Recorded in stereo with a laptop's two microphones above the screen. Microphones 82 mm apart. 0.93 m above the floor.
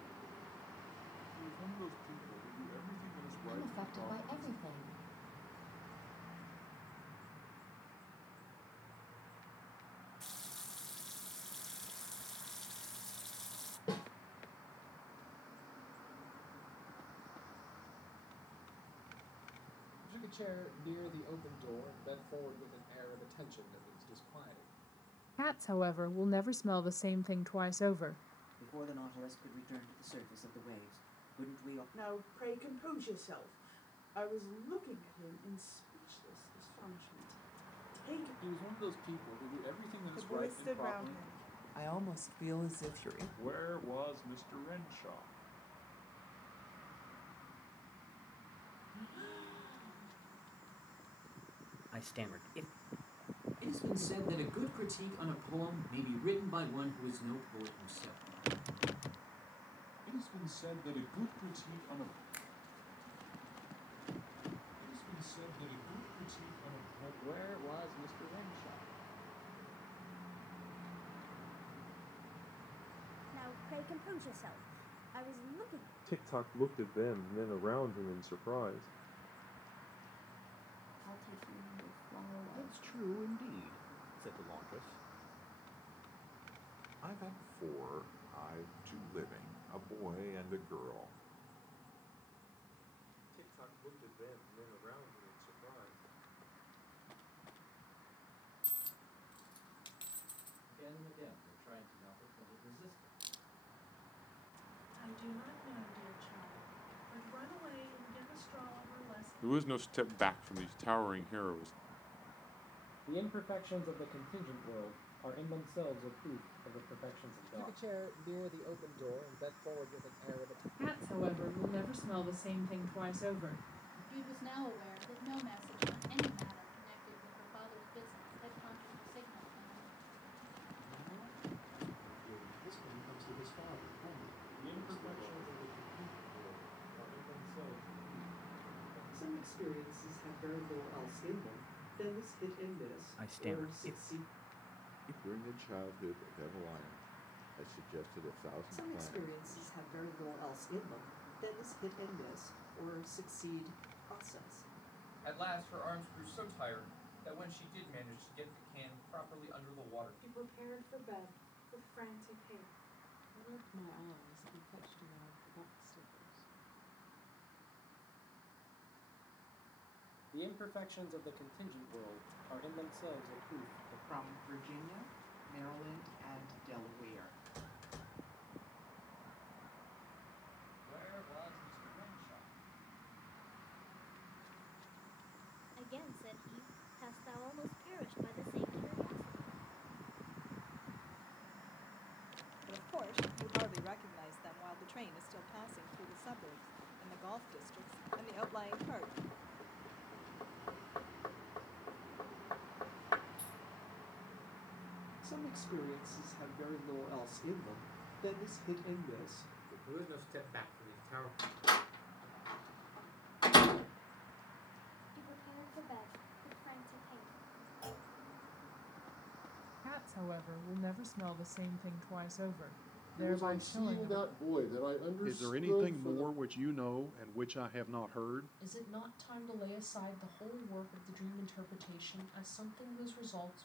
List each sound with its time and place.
1.4 s a man speaking: 45° left (ahead or behind), 2.0 m
3.5 s a woman speaking: 75° left (ahead or behind), 3.5 m
10.2 s a running tap: 5° left (ahead or behind), 0.5 m
13.9 s a snare drum: 60° left (ahead or behind), 4 m
20.1 s a man speaking: 75° left (ahead or behind), 3.5 m
25.4 s a woman speaking: 45° left (ahead or behind), 0.5 m
28.6 s a man speaking: 50° left (ahead or behind), 2 m
31.9 s a woman speaking: 30° left (ahead or behind), 2.5 m
38.4 s a man speaking: 70° left (ahead or behind), 2.0 m
40.2 s a woman speaking: 5° left (ahead or behind), 1.6 m
41.8 s a woman speaking: 30° left (ahead or behind), 0.9 m
43.4 s a man speaking: 40° left (ahead or behind), 1.2 m
48.9 s a gasp: 55° left (ahead or behind), 3 m
51.9 s a man speaking: 5° left (ahead or behind), 1.4 m
53.6 s a man speaking: 35° right (ahead or behind), 2.5 m
60.1 s a man speaking: 60° left (ahead or behind), 4.5 m
62.3 s a finger snap: 20° right (ahead or behind), 1.0 m
64.8 s a man speaking: 75° left (ahead or behind), 3.5 m
67.2 s a man speaking: 50° left (ahead or behind), 1.0 m
73.3 s a woman speaking: 30° right (ahead or behind), 0.8 m
76.1 s a man speaking: 45° left (ahead or behind), 0.5 m
81.0 s a woman speaking: 50° left (ahead or behind), 2 m
82.5 s a man speaking: 20° right (ahead or behind), 0.7 m
87.0 s a man speaking: 25° right (ahead or behind), 1.0 m
93.3 s a man speaking: 35° left (ahead or behind), 2.5 m
98.6 s a dropped coin: 80° left, 1.9 m
100.7 s a man speaking: 25° right (ahead or behind), 4 m
103.2 s a crack: 70° right (ahead or behind), 0.5 m
105.0 s a woman speaking: 10° left (ahead or behind), 5 m
109.4 s a man speaking: 5° left (ahead or behind), 0.7 m
113.1 s a man speaking: 50° left (ahead or behind), 1.1 m
117.5 s a man speaking: 45° right (ahead or behind), 0.7 m
120.8 s a woman speaking: 10° right (ahead or behind), 1.7 m
124.1 s a woman speaking: 15° left (ahead or behind), 2.5 m
130.8 s a man speaking: 65° left (ahead or behind), 2 m
132.6 s a man speaking: 60° left (ahead or behind), 3 m
134.6 s a man speaking: 5° right (ahead or behind), 3 m
139.1 s a man speaking: 15° right (ahead or behind), 2.5 m
143.2 s a man speaking: 10° right (ahead or behind), 1.3 m
145.2 s a man speaking: 25° right (ahead or behind), 0.8 m
148.7 s a man speaking: 45° left (ahead or behind), 2 m
155.2 s a man speaking: 30° left (ahead or behind), 4.5 m
160.2 s a woman speaking: 35° left (ahead or behind), 4 m
163.3 s a woman speaking: 70° left (ahead or behind), 2.5 m
170.3 s a man speaking: 55° left (ahead or behind), 2.0 m
174.1 s a woman speaking: 10° left (ahead or behind), 2.5 m
180.8 s a man speaking: 35° left (ahead or behind), 4.5 m
185.8 s a woman speaking: 10° left (ahead or behind), 1.7 m
192.7 s a woman speaking: 5° left (ahead or behind), 1.0 m
198.1 s knocking: 55° left (ahead or behind), 1.7 m
203.4 s keys jangling: 85° left, 3.5 m
205.2 s a man speaking: 75° left (ahead or behind), 2 m
209.9 s a man speaking: 30° right (ahead or behind), 3 m
211.4 s a door slam: 70° left (ahead or behind), 2.5 m
215.2 s a woman speaking: 75° left (ahead or behind), 3 m
217.8 s a clunk: 25° left (ahead or behind), 4 m
219.8 s a woman speaking: 40° right (ahead or behind), 1.0 m
223.2 s a man speaking: 70° left (ahead or behind), 2.5 m
225.2 s a man speaking: 15° right (ahead or behind), 0.6 m
228.6 s a woman speaking: 75° left (ahead or behind), 4.5 m